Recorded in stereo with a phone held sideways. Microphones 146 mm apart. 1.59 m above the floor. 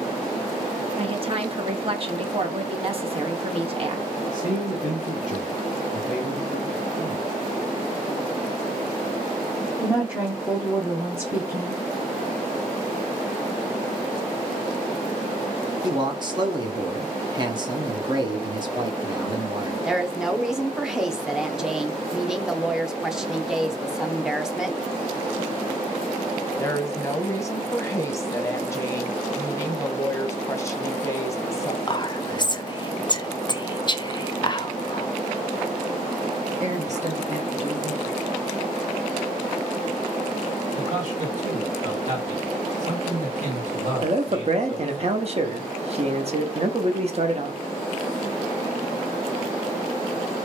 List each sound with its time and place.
1.0 s a woman speaking: 40° right (ahead or behind), 0.7 m
4.3 s a man speaking: 60° right (ahead or behind), 1.4 m
9.8 s a woman speaking: 15° right (ahead or behind), 0.8 m
15.8 s a man speaking: 30° right (ahead or behind), 0.9 m
19.9 s a woman speaking: 5° right (ahead or behind), 0.8 m
26.6 s a woman speaking: 20° left (ahead or behind), 1.1 m
31.9 s whispering: 30° left (ahead or behind), 0.6 m
36.6 s a woman speaking: 50° right (ahead or behind), 1.4 m
40.7 s a man speaking: 55° right (ahead or behind), 2.5 m
44.0 s a man speaking: 45° right (ahead or behind), 0.9 m